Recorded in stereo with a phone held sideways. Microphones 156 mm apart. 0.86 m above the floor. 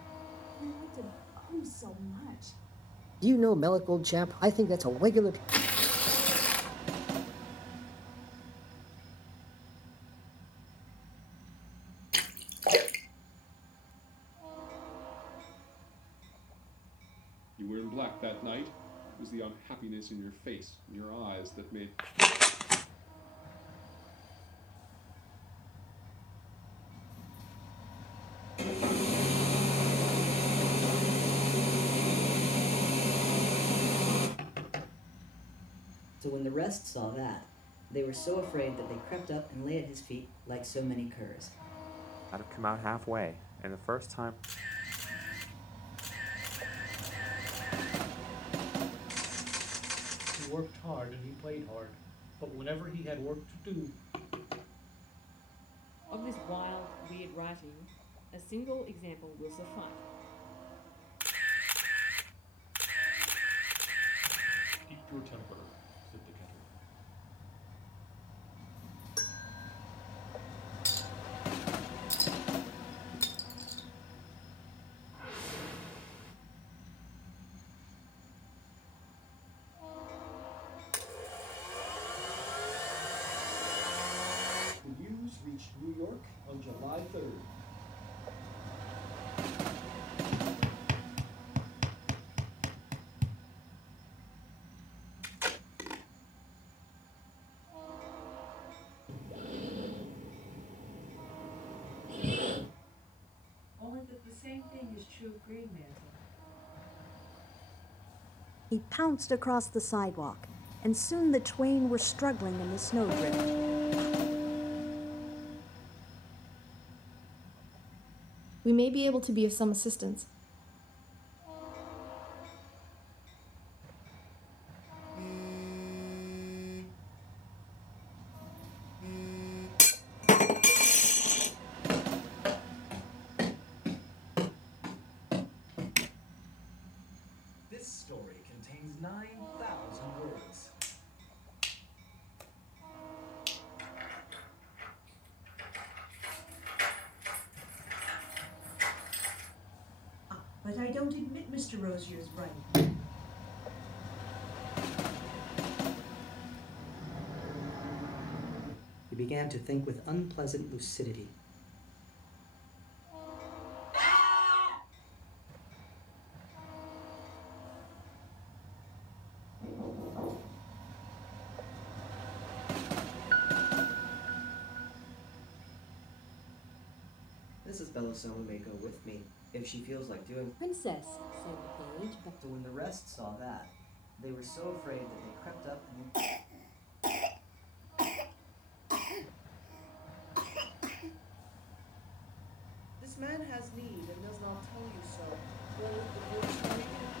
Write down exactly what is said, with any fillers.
I liked him oh so much. Do you know, Melek, old chap, I think that's a regular... You were in black that night. It was the unhappiness in your face, in your eyes, that made... So when the rest saw that, they were so afraid that they crept up and lay at his feet like so many curs. I'd have come out halfway, and the first time... He worked hard and he played hard, but whenever he had work to do... Of this wild, weird writing, a single example will suffice. Keep your temper. The news reached New York on July third. Only that the same thing is true of Green Mantle. He pounced across the sidewalk, and soon the twain were struggling in the snowdrift. We may be able to be of some assistance. This story contains nine thousand words. But I don't admit Mister Rozier's right. He began to think with unpleasant lucidity. Missus Bellasone may go with me if she feels like doing. Princess, said the page. But so when the rest saw that, they were so afraid that they crept up and... This man has need and does not tell you so. Well, the voice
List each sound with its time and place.
0.6 s a woman speaking: 25° right (ahead or behind), 3 m
3.2 s a man speaking: 25° right (ahead or behind), 0.7 m
5.5 s tearing paper: 10° left (ahead or behind), 1.4 m
12.1 s a splash: 70° right (ahead or behind), 1.7 m
17.6 s a man speaking: 60° right (ahead or behind), 1.6 m
22.0 s tearing paper: 5° left (ahead or behind), 0.7 m
28.6 s a hair dryer: 45° left (ahead or behind), 4.5 m
34.4 s knocking: 75° left (ahead or behind), 3 m
36.2 s a man speaking: 60° left (ahead or behind), 3 m
42.3 s a man speaking: 15° right (ahead or behind), 0.7 m
44.4 s a camera shutter: centre (ahead or behind), 3.5 m
50.4 s a man speaking: 5° left (ahead or behind), 4.5 m
54.1 s knocking: 40° left (ahead or behind), 1.7 m
56.1 s a woman speaking: 50° left (ahead or behind), 1.3 m
61.2 s a camera shutter: 10° right (ahead or behind), 0.7 m
64.9 s a man speaking: 50° left (ahead or behind), 4.5 m
69.2 s a bell: 25° left (ahead or behind), 4 m
70.8 s a clink: 15° left (ahead or behind), 1.8 m
75.1 s a whoosh: 5° left (ahead or behind), 3.5 m
80.9 s a blender: 15° left (ahead or behind), 4.5 m
84.8 s a man speaking: 50° right (ahead or behind), 5 m
90.3 s hammering: 55° right (ahead or behind), 1.2 m
95.2 s tape being pulled: 15° right (ahead or behind), 3 m
99.1 s breathing: 55° right (ahead or behind), 2.5 m
103.8 s a woman speaking: 60° right (ahead or behind), 9.5 m
108.7 s a woman speaking: 15° left (ahead or behind), 0.7 m
113.1 s a guitar: 10° left (ahead or behind), 1.4 m
118.7 s a woman speaking: 30° right (ahead or behind), 1.2 m
125.1 s a phone buzzing: 55° left (ahead or behind), 1.8 m
129.8 s a clunk: 50° left (ahead or behind), 0.6 m
131.9 s running footsteps: 10° right (ahead or behind), 5.5 m; by 135.9 s 25° right (ahead or behind), 7.5 m
136.0 s a zipper: 50° right (ahead or behind), 0.9 m
137.7 s a man speaking: 75° left (ahead or behind), 6.5 m
140.8 s a finger snap: centre (ahead or behind), 3.5 m
143.8 s keys jangling: 55° right (ahead or behind), 7 m
150.3 s a woman speaking: 35° right (ahead or behind), 7 m
152.7 s a sliding door: 25° right (ahead or behind), 4 m
159.1 s a man speaking: 80° left, 1.9 m
163.9 s a scream: 60° left (ahead or behind), 4.5 m
169.6 s knocking: 20° right (ahead or behind), 7 m
173.3 s a piano: 75° right (ahead or behind), 1.4 m
177.7 s a man speaking: 80° left, 4.5 m
180.6 s a woman speaking: 25° left (ahead or behind), 2 m
182.4 s a man speaking: 20° right (ahead or behind), 5 m
186.1 s a cough: 60° right (ahead or behind), 2.5 m
193.0 s a woman speaking: 65° right (ahead or behind), 3 m